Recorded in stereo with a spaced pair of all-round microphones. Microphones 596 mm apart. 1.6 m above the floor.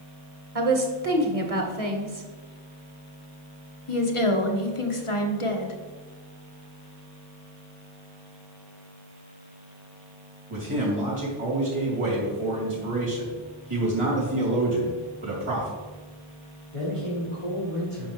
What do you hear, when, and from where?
0.6 s a woman speaking: 70° right (ahead or behind), 1.5 m
3.9 s a woman speaking: 55° left (ahead or behind), 1.1 m
10.5 s a man speaking: 55° right (ahead or behind), 3 m
16.7 s a man speaking: 55° left (ahead or behind), 2.5 m